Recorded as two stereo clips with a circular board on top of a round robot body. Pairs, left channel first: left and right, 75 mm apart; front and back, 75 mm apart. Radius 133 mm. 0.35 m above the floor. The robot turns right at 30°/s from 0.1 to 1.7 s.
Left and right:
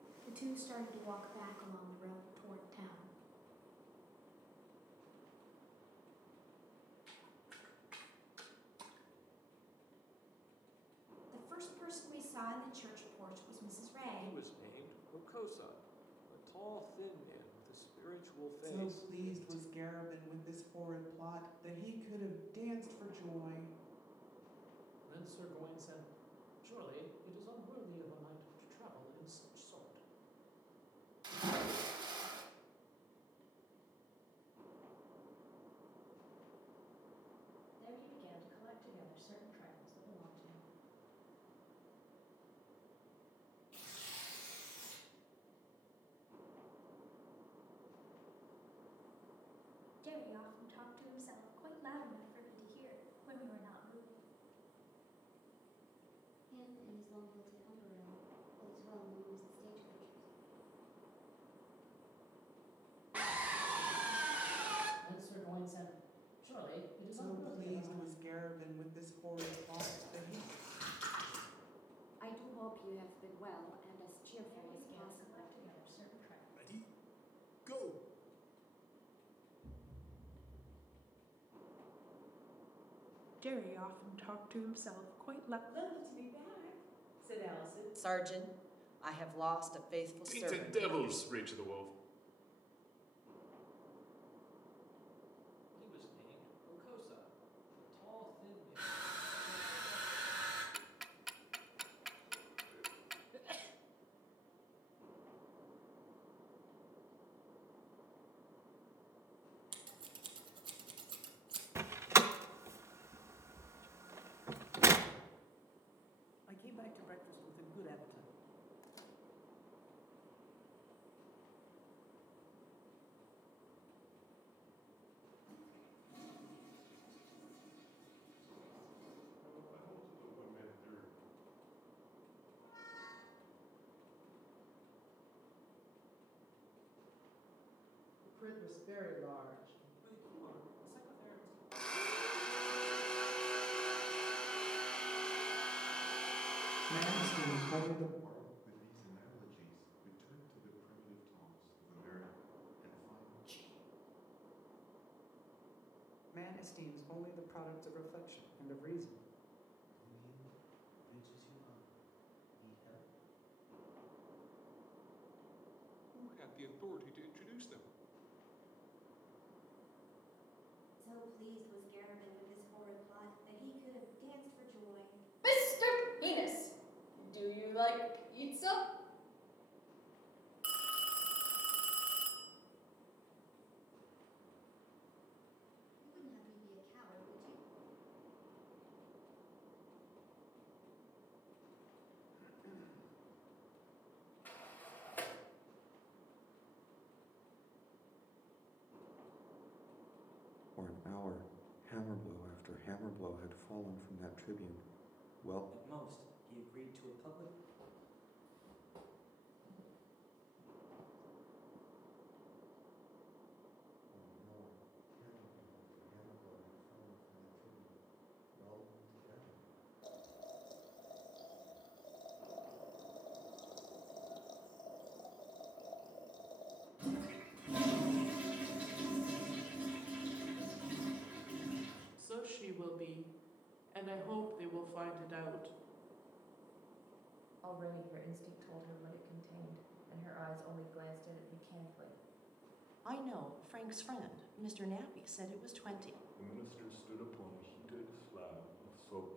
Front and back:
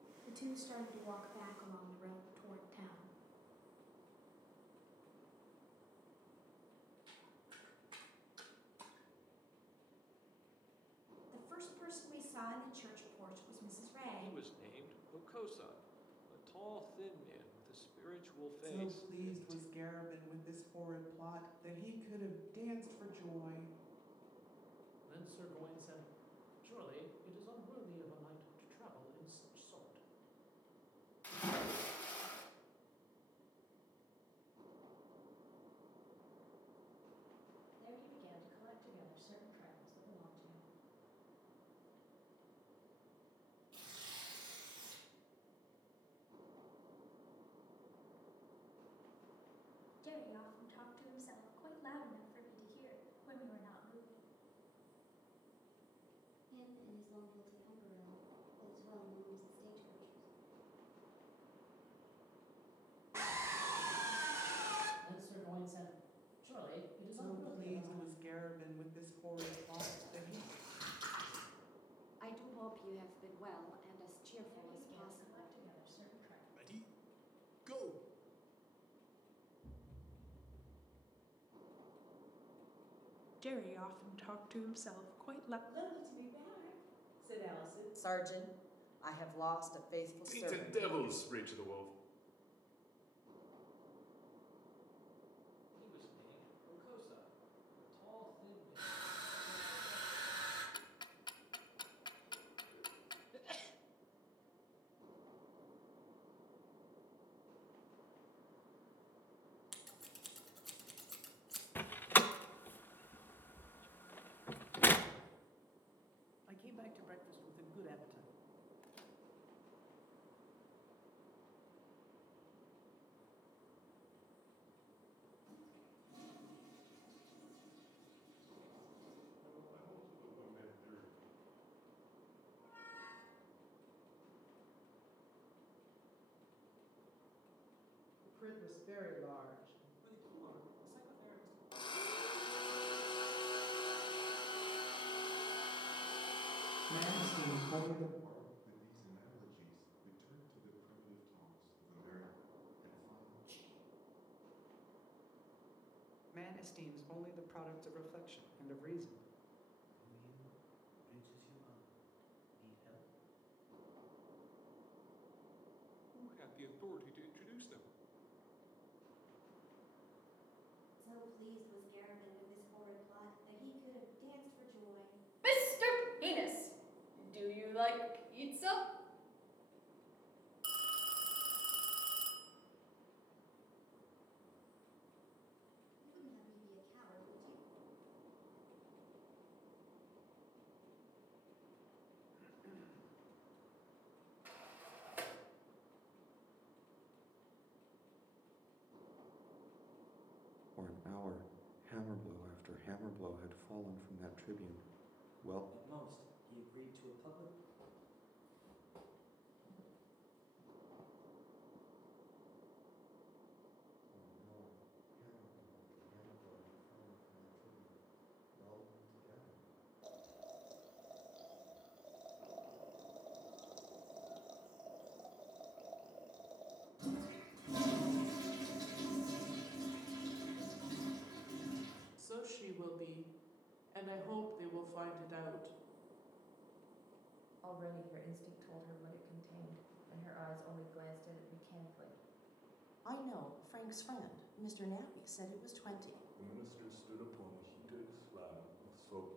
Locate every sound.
0.3 s a woman speaking: 165° right, 2.5 m; by 3.1 s 120° right, 2.5 m
7.1 s footsteps: straight behind, 3 m; by 9.1 s 95° right, 1.0 m
11.3 s a woman speaking: 130° right, 2.5 m
14.2 s a man speaking: 75° left, 1.2 m
18.6 s a woman speaking: 130° right, 2.5 m
25.1 s a man speaking: 115° right, 2 m
31.2 s a splash: 70° right, 1.7 m
37.8 s a woman speaking: 165° left, 3.5 m
43.7 s tearing paper: 165° left, 4 m
50.0 s a woman speaking: 50° right, 1.9 m
56.5 s a woman speaking: 170° right, 4.5 m
63.1 s a scream: 150° right, 1.8 m
65.0 s a man speaking: 140° left, 3.5 m
67.1 s a woman speaking: 120° right, 2 m
69.4 s tearing paper: 165° left, 4 m
72.2 s a woman speaking: 75° left, 1.3 m
74.5 s a woman speaking: 155° left, 4.5 m
76.6 s a man speaking: 110° left, 1.4 m
79.6 s a thud: 95° right, 2.5 m
83.4 s a woman speaking: 90° right, 1.0 m
85.7 s a woman speaking: 150° right, 2 m
88.0 s a woman speaking: 10° right, 1.1 m
90.2 s a man speaking: 10° right, 1.3 m
95.8 s a man speaking: straight behind, 3.5 m
98.8 s crushing: 170° right, 3.5 m
100.7 s ticking: 5° right, 0.6 m
103.3 s a sneeze: 65° right, 1.0 m
109.7 s scissors: 90° right, 0.9 m
111.8 s a door slam: 55° right, 0.6 m
116.5 s a man speaking: 125° left, 1.2 m
118.8 s a microwave: 70° left, 0.9 m
125.5 s a toilet flushing: 155° left, 3.5 m
129.4 s a man speaking: 175° left, 2 m
132.6 s a squeak: 60° left, 0.6 m
138.2 s a woman speaking: 130° right, 2 m
140.0 s a man speaking: 155° left, 4 m
141.7 s a blender: 10° left, 0.7 m
146.9 s a man speaking: straight behind, 4.5 m
148.2 s a man speaking: 165° left, 3.5 m
153.4 s whispering: 175° left, 1.7 m
156.3 s a man speaking: 80° left, 1.6 m
159.9 s a man speaking: 115° left, 2.5 m
166.1 s a man speaking: 35° left, 1.2 m
171.0 s a woman speaking: 145° right, 4 m
175.4 s a shout: 110° left, 2 m
180.6 s a phone ringing: 165° right, 1.2 m
186.0 s a woman speaking: 170° right, 4.5 m
192.3 s throat clearing: 120° left, 1.7 m
194.4 s a sliding door: 135° left, 1.4 m
200.8 s a man speaking: 130° left, 0.9 m
205.7 s a man speaking: 175° right, 3 m
207.6 s footsteps: 135° right, 3.5 m; by 212.7 s 75° right, 0.9 m
214.1 s a man speaking: 135° right, 2 m
220.0 s boiling: 105° left, 0.9 m
227.0 s a toilet flushing: 160° right, 2.0 m
232.2 s a woman speaking: 155° right, 1.5 m
237.6 s a woman speaking: 135° right, 2.5 m
243.1 s a woman speaking: 15° right, 1.2 m
246.4 s a man speaking: 155° left, 2 m